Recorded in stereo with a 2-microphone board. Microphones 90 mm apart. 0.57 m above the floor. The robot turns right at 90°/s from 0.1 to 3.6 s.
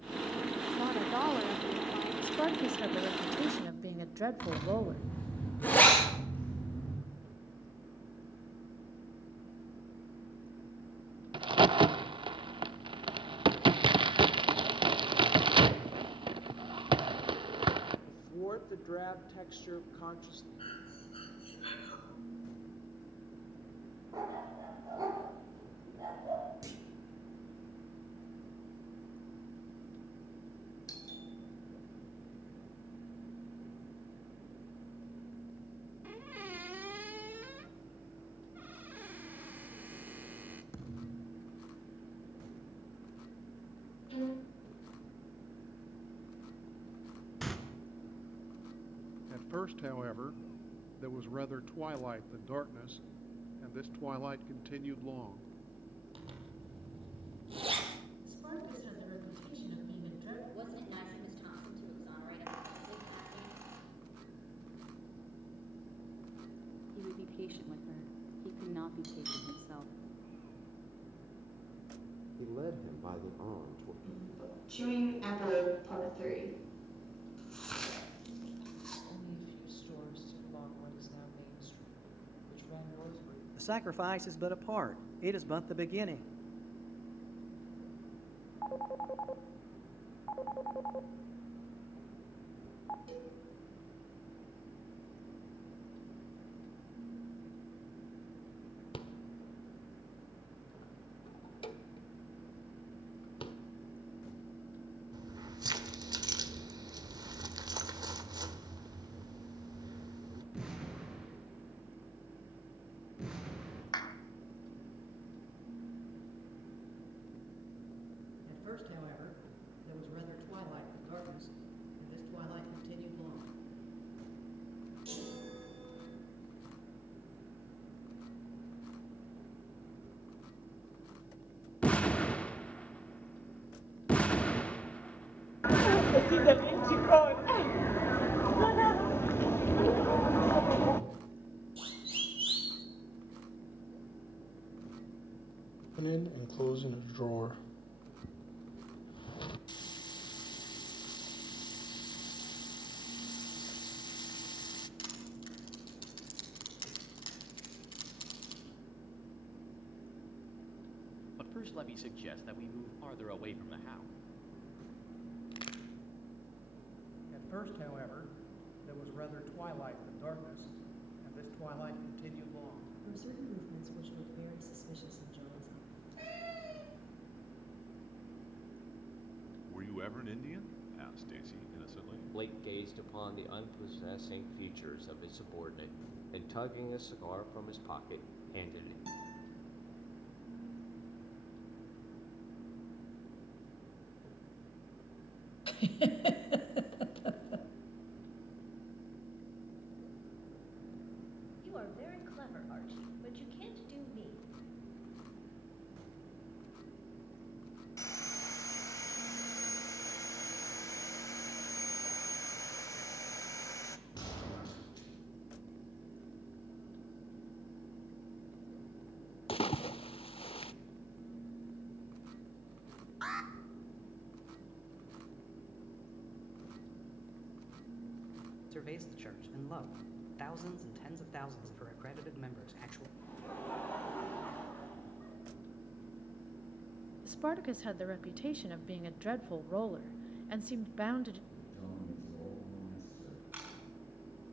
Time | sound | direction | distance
0.7 | a woman speaking | 60° right | 1.3 m
2.2 | a woman speaking | 150° left | 0.7 m
4.4 | a zipper | 20° left (ahead or behind) | 10 m
11.3 | a crack | 60° right (ahead or behind) | 0.6 m
18.1 | a woman speaking | 50° left (ahead or behind) | 1.3 m
20.6 | breathing | 80° left | 3 m
24.1 | a dog barking | 40° right (ahead or behind) | 6.5 m
26.6 | a clunk | 40° right (ahead or behind) | 3 m
30.9 | a doorbell | 40° left (ahead or behind) | 3.5 m
36.0 | a squeak | 20° right (ahead or behind) | 1.2 m
40.7 | a thud | 30° left (ahead or behind) | 4 m
44.1 | a violin | 85° left | 9 m
47.4 | tearing paper | centre (ahead or behind) | 2 m
49.3 | a man speaking | 15° right (ahead or behind) | 0.6 m
56.1 | a zipper | 75° right (ahead or behind) | 3.5 m
58.2 | a woman speaking | 60° right (ahead or behind) | 9 m
60.5 | a woman speaking | 60° right (ahead or behind) | 9 m
62.5 | a dropped coin | 25° right (ahead or behind) | 3 m
67.0 | a woman speaking | 20° right (ahead or behind) | 1.3 m
69.0 | cutlery clinking | 5° right (ahead or behind) | 5 m
72.4 | a man speaking | 55° right (ahead or behind) | 1.2 m
74.0 | chewing | 5° left (ahead or behind) | 5 m
79.1 | a woman speaking | 60° left (ahead or behind) | 3.5 m
83.6 | a man speaking | 25° right (ahead or behind) | 0.6 m
88.6 | a phone ringing | 20° left (ahead or behind) | 0.9 m
93.1 | a cowbell | 70° right (ahead or behind) | 4.5 m
98.9 | a rattle | 65° left (ahead or behind) | 1.3 m
105.1 | keys jangling | 45° right (ahead or behind) | 1.1 m
110.5 | an explosion | 10° right (ahead or behind) | 6 m
113.9 | a clap | 45° left (ahead or behind) | 1.3 m
118.5 | a man speaking | 80° right | 6.5 m
125.0 | a chime | 75° right (ahead or behind) | 8 m
131.8 | an explosion | 15° left (ahead or behind) | 0.9 m
135.6 | laughter | 25° left (ahead or behind) | 1.0 m
141.8 | a siren | 70° right (ahead or behind) | 5 m
146.0 | a drawer | 60° left (ahead or behind) | 0.6 m
149.7 | frying | 50° left (ahead or behind) | 0.7 m
155.0 | crushing | 60° left (ahead or behind) | 4 m
161.4 | a man speaking | 10° left (ahead or behind) | 1.2 m
165.5 | a crack | 60° left (ahead or behind) | 1.8 m
167.3 | a man speaking | 20° left (ahead or behind) | 4 m
173.1 | a woman speaking | 75° right (ahead or behind) | 6.5 m
175.9 | a cat meowing | 75° right (ahead or behind) | 6 m
179.7 | a man speaking | 5° left (ahead or behind) | 1.0 m
182.3 | a man speaking | 50° left (ahead or behind) | 1.3 m
189.1 | a guitar | 75° right (ahead or behind) | 6.5 m
195.7 | a giggle | 70° left (ahead or behind) | 1.2 m
201.6 | a woman speaking | 10° left (ahead or behind) | 4 m
208.0 | sawing | 35° left (ahead or behind) | 1.2 m
214.2 | a gunshot | 50° left (ahead or behind) | 7.5 m
219.5 | a splash | 80° left | 0.6 m
223.2 | an alarm | 5° right (ahead or behind) | 2.5 m
228.7 | a man speaking | 10° left (ahead or behind) | 2 m
233.2 | laughter | 20° left (ahead or behind) | 7 m
237.2 | a woman speaking | 15° right (ahead or behind) | 0.7 m
241.5 | a man speaking | 35° left (ahead or behind) | 10 m
243.5 | a camera shutter | 20° right (ahead or behind) | 6.5 m